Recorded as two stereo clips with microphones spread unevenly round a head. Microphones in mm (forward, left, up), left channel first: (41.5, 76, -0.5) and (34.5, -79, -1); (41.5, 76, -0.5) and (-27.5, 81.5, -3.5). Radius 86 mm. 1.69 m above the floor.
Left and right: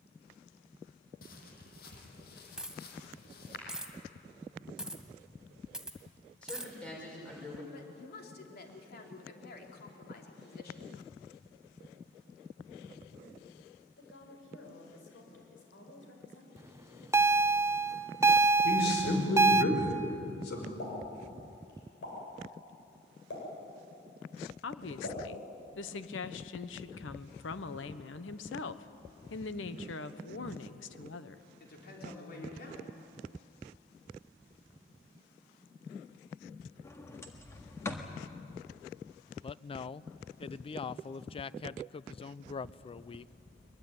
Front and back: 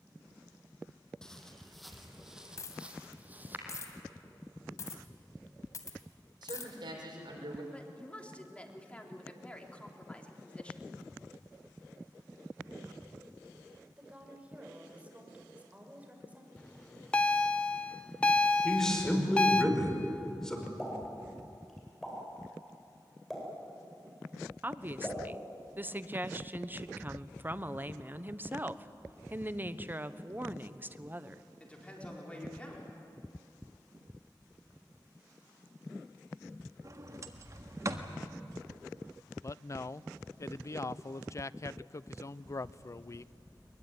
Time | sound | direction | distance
1.2 | footsteps | 70° left | 3.5 m
2.6 | a dropped coin | 5° right | 2 m
6.4 | a man speaking | 170° left | 6 m
7.7 | a woman speaking | 65° left | 3.5 m
14.0 | a woman speaking | 105° left | 5.5 m
16.6 | a bell | 45° right | 0.6 m
18.6 | a man speaking | 75° left | 5.5 m
20.8 | a pop | 85° left | 8.5 m
24.6 | a woman speaking | 110° left | 1.1 m
31.6 | a woman speaking | 65° left | 4.5 m
36.8 | a sliding door | 155° left | 1.4 m
39.4 | a man speaking | 35° left | 0.6 m